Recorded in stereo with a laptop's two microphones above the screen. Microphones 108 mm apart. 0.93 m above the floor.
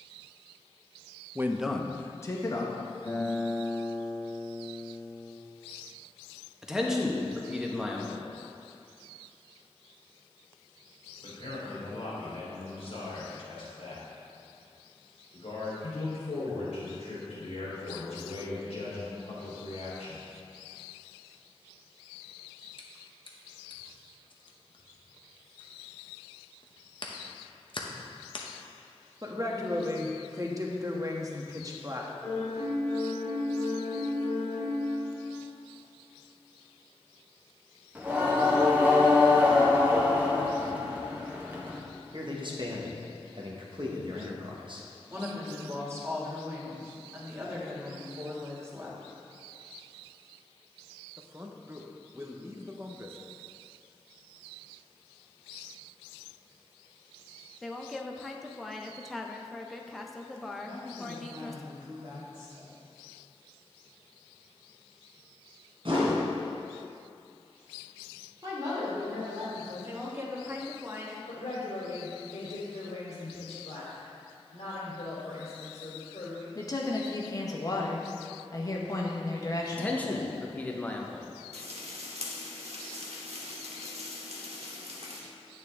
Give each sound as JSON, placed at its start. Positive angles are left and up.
{"t": 1.4, "sound": "a man speaking", "side_deg": -25, "distance_m": 0.5}
{"t": 3.0, "sound": "a guitar", "side_deg": 30, "distance_m": 1.1}
{"t": 6.6, "sound": "a man speaking", "side_deg": -5, "distance_m": 1.2}
{"t": 11.2, "sound": "a man speaking", "side_deg": 55, "distance_m": 2.5}
{"t": 15.8, "sound": "a man speaking", "side_deg": 80, "distance_m": 2.5}
{"t": 22.8, "sound": "chewing", "side_deg": 50, "distance_m": 0.8}
{"t": 29.2, "sound": "a woman speaking", "side_deg": -30, "distance_m": 1.2}
{"t": 32.2, "sound": "a piano", "side_deg": 15, "distance_m": 3.0}
{"t": 38.0, "sound": "singing", "side_deg": -15, "distance_m": 1.3}
{"t": 42.1, "sound": "a man speaking", "side_deg": -45, "distance_m": 1.2}
{"t": 45.1, "sound": "a woman speaking", "side_deg": -25, "distance_m": 2.0}
{"t": 51.2, "sound": "a man speaking", "side_deg": -20, "distance_m": 0.7}
{"t": 57.6, "sound": "a woman speaking", "side_deg": 0, "distance_m": 0.5}
{"t": 60.6, "sound": "a woman speaking", "side_deg": -50, "distance_m": 2.5}
{"t": 65.8, "sound": "a whoosh", "side_deg": -55, "distance_m": 1.7}
{"t": 68.4, "sound": "a woman speaking", "side_deg": -35, "distance_m": 2.5}
{"t": 69.9, "sound": "a woman speaking", "side_deg": -20, "distance_m": 1.5}
{"t": 71.3, "sound": "a woman speaking", "side_deg": 85, "distance_m": 2.5}
{"t": 76.5, "sound": "a woman speaking", "side_deg": 35, "distance_m": 0.9}
{"t": 79.7, "sound": "a man speaking", "side_deg": 15, "distance_m": 0.8}
{"t": 81.5, "sound": "frying", "side_deg": -75, "distance_m": 1.1}